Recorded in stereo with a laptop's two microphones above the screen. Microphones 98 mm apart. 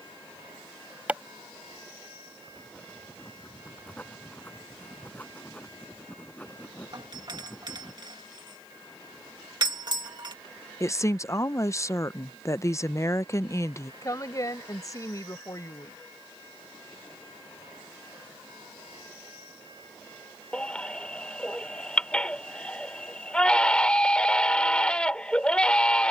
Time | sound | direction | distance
1.1 | chopping | 15° right (ahead or behind) | ?
2.5 | writing | 15° left (ahead or behind) | ?
6.9 | a doorbell | 45° right (ahead or behind) | ?
10.8 | a woman speaking | 30° left (ahead or behind) | ?
14.0 | a woman speaking | 35° left (ahead or behind) | ?
20.5 | a baby crying | 10° left (ahead or behind) | ?